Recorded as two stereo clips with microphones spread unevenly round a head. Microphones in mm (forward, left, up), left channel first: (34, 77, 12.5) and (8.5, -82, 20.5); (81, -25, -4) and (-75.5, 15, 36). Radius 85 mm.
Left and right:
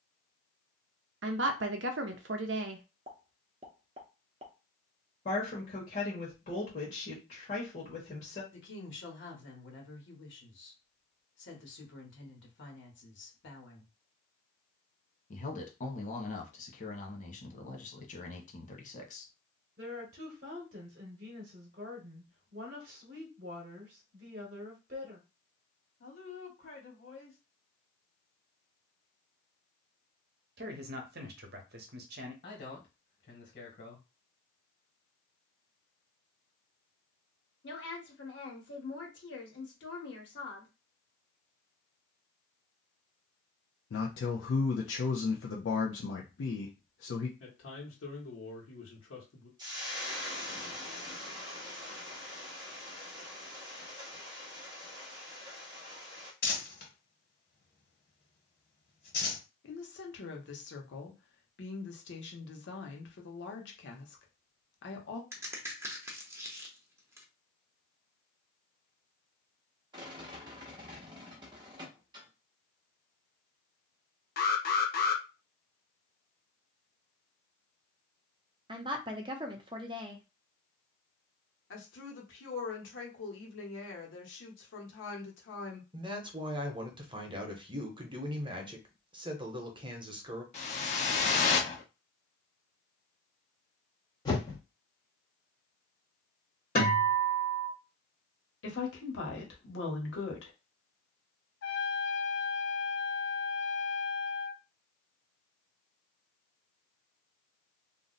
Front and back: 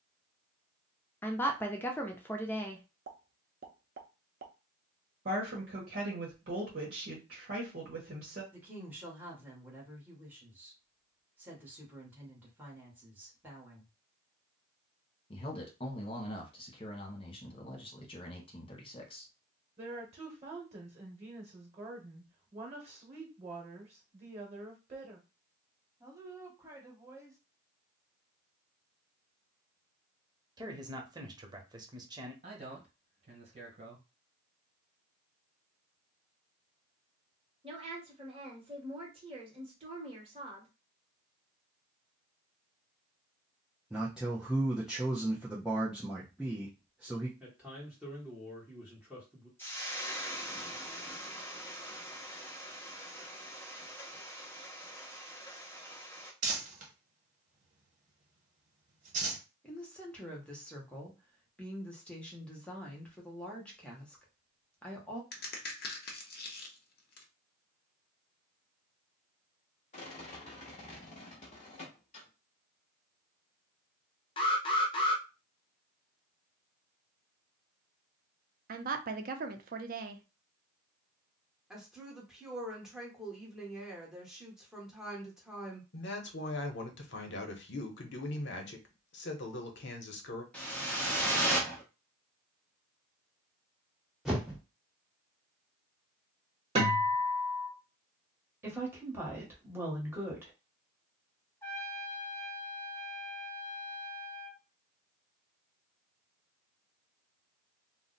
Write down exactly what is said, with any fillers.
I'm bought by the government for today. Far from coquetting with Boldwood, she had trifled with himself. The king shall have them whatever he wishes, said the superintendent of finances, bowing. He held it only long enough to secure a nomination to the legislature in eighteen thirty-six. There are two fountains in Venus's garden, one of sweet waters, the other of bitter. Halloo, cried a voice. Carrie has not finished her breakfast, Miss Channing. I don't, returned the Scarecrow. No answer from Anne, save more tears and stormier sob. Not tell who the chosen for the barbs might be, so he... At times during the war, he was entrusted with... In the center of this circle, being the station designed for the large cask, I all... I'm bought by the government for today. As through the pure and tranquil evening air there shoots from time to time... And that's why I wanted to find out if you could do any magic, said the little Kansas girl. If I can buy it, well and good.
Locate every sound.
1.2 s a woman speaking: 95° right, 0.5 m
3.1 s a pop: 160° right, 0.6 m
5.2 s a woman speaking: 130° left, 1.1 m
8.5 s a woman speaking: 85° left, 1.2 m
15.3 s a man speaking: 40° left, 1.0 m
19.8 s a woman speaking: 140° right, 1.0 m
26.0 s a woman speaking: 95° left, 1.3 m
30.6 s a man speaking: 125° right, 0.9 m
32.4 s a man speaking: 120° left, 1.5 m
37.6 s a woman speaking: 105° left, 1.3 m
43.9 s a man speaking: 85° left, 0.6 m
47.4 s a man speaking: 80° left, 1.1 m
49.6 s frying: 105° right, 0.8 m
56.4 s crumpling: 120° left, 1.4 m
59.6 s a woman speaking: 70° left, 1.0 m
65.3 s a crack: 35° right, 0.8 m
69.9 s a rattle: 60° right, 0.9 m
74.4 s an alarm: 50° left, 0.7 m
78.7 s a woman speaking: 165° right, 0.5 m
81.7 s a woman speaking: 80° left, 1.1 m
85.9 s a man speaking: 40° right, 0.8 m
90.5 s a whoosh: 85° left, 0.8 m
94.2 s a whoosh: 115° left, 1.0 m
96.8 s a guitar: 120° left, 1.4 m
98.6 s a woman speaking: 85° left, 1.3 m
101.6 s a trumpet: 65° left, 1.0 m